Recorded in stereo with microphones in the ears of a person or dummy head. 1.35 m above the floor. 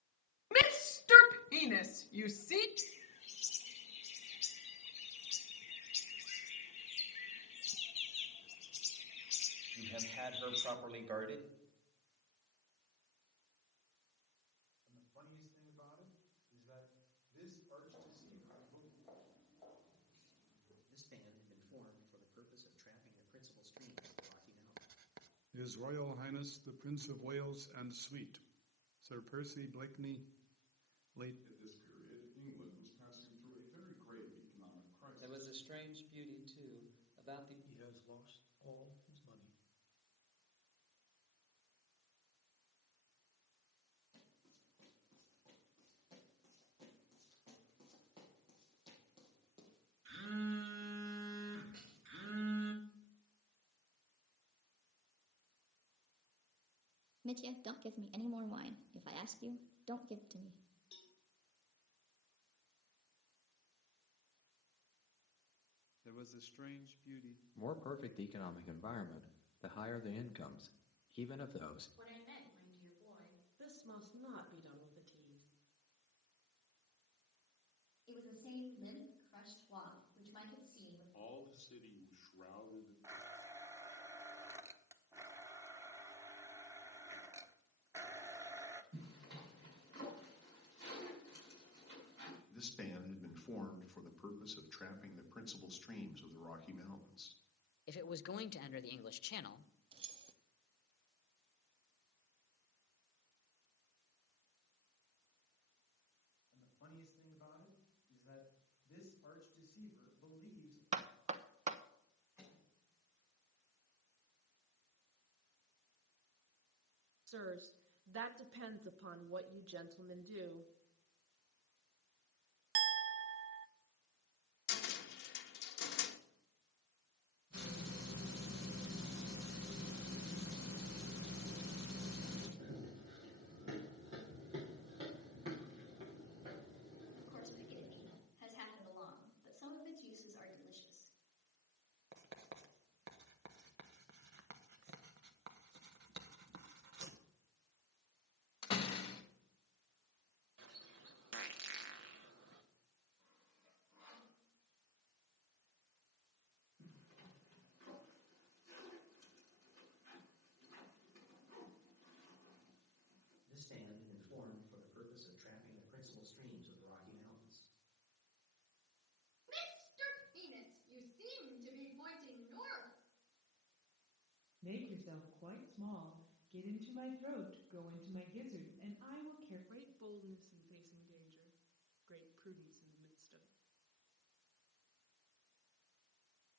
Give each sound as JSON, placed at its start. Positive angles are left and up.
{"t": 0.5, "sound": "a shout", "side_deg": 45, "distance_m": 0.7}
{"t": 2.8, "sound": "a bird", "side_deg": 40, "distance_m": 0.6}
{"t": 9.8, "sound": "a man speaking", "side_deg": -35, "distance_m": 2.0}
{"t": 14.9, "sound": "a man speaking", "side_deg": -55, "distance_m": 6.0}
{"t": 17.8, "sound": "footsteps", "side_deg": 10, "distance_m": 4.0}
{"t": 20.9, "sound": "a man speaking", "side_deg": -50, "distance_m": 2.5}
{"t": 23.8, "sound": "writing", "side_deg": -55, "distance_m": 0.5}
{"t": 25.5, "sound": "a man speaking", "side_deg": -50, "distance_m": 0.7}
{"t": 31.4, "sound": "a man speaking", "side_deg": -25, "distance_m": 6.5}
{"t": 35.2, "sound": "a man speaking", "side_deg": -40, "distance_m": 2.0}
{"t": 37.6, "sound": "a man speaking", "side_deg": 70, "distance_m": 1.4}
{"t": 44.1, "sound": "footsteps", "side_deg": -30, "distance_m": 7.5}
{"t": 50.0, "sound": "a phone buzzing", "side_deg": -80, "distance_m": 2.0}
{"t": 51.7, "sound": "a snare drum", "side_deg": -55, "distance_m": 2.0}
{"t": 57.2, "sound": "a woman speaking", "side_deg": -35, "distance_m": 0.6}
{"t": 60.9, "sound": "a cowbell", "side_deg": 35, "distance_m": 1.9}
{"t": 66.0, "sound": "a man speaking", "side_deg": 55, "distance_m": 0.9}
{"t": 67.5, "sound": "a man speaking", "side_deg": 30, "distance_m": 0.7}
{"t": 72.0, "sound": "a woman speaking", "side_deg": -15, "distance_m": 8.0}
{"t": 73.6, "sound": "a woman speaking", "side_deg": -55, "distance_m": 2.0}
{"t": 78.1, "sound": "a woman speaking", "side_deg": 30, "distance_m": 4.5}
{"t": 81.1, "sound": "a man speaking", "side_deg": 45, "distance_m": 1.8}
{"t": 83.0, "sound": "a blender", "side_deg": -20, "distance_m": 0.8}
{"t": 88.9, "sound": "a zipper", "side_deg": -60, "distance_m": 5.5}
{"t": 92.5, "sound": "a man speaking", "side_deg": 5, "distance_m": 1.8}
{"t": 97.9, "sound": "a man speaking", "side_deg": 60, "distance_m": 0.7}
{"t": 99.9, "sound": "keys jangling", "side_deg": -35, "distance_m": 0.7}
{"t": 106.5, "sound": "a man speaking", "side_deg": 55, "distance_m": 2.5}
{"t": 110.9, "sound": "knocking", "side_deg": -35, "distance_m": 0.6}
{"t": 112.4, "sound": "a microwave", "side_deg": -10, "distance_m": 7.0}
{"t": 117.3, "sound": "a woman speaking", "side_deg": -70, "distance_m": 0.8}
{"t": 122.8, "sound": "a clink", "side_deg": -65, "distance_m": 0.5}
{"t": 124.7, "sound": "a cupboard door", "side_deg": 60, "distance_m": 0.9}
{"t": 127.5, "sound": "a hiss", "side_deg": -55, "distance_m": 7.0}
{"t": 132.6, "sound": "running footsteps", "side_deg": -40, "distance_m": 3.0}
{"t": 137.2, "sound": "a woman speaking", "side_deg": 55, "distance_m": 3.5}
{"t": 142.1, "sound": "writing", "side_deg": -55, "distance_m": 0.9}
{"t": 148.6, "sound": "a door slam", "side_deg": 35, "distance_m": 1.1}
{"t": 150.6, "sound": "a bird", "side_deg": -65, "distance_m": 1.2}
{"t": 153.2, "sound": "sawing", "side_deg": -5, "distance_m": 7.0}
{"t": 156.8, "sound": "a zipper", "side_deg": -45, "distance_m": 6.5}
{"t": 163.5, "sound": "a man speaking", "side_deg": -60, "distance_m": 4.5}
{"t": 169.5, "sound": "a shout", "side_deg": -60, "distance_m": 3.0}
{"t": 174.6, "sound": "a woman speaking", "side_deg": -35, "distance_m": 1.7}
{"t": 179.7, "sound": "a woman speaking", "side_deg": -85, "distance_m": 1.4}